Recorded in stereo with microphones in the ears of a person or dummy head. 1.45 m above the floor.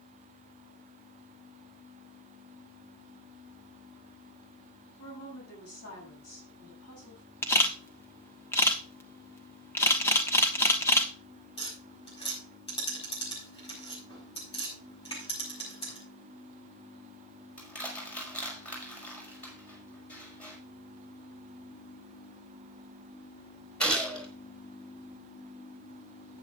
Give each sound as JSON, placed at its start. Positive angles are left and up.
{"t": 5.0, "sound": "a woman speaking", "side_deg": 90, "distance_m": 7.5}
{"t": 7.4, "sound": "a camera shutter", "side_deg": 15, "distance_m": 1.3}
{"t": 11.6, "sound": "tapping", "side_deg": 30, "distance_m": 4.0}
{"t": 17.6, "sound": "crushing", "side_deg": 10, "distance_m": 5.5}
{"t": 23.8, "sound": "a gunshot", "side_deg": 5, "distance_m": 4.5}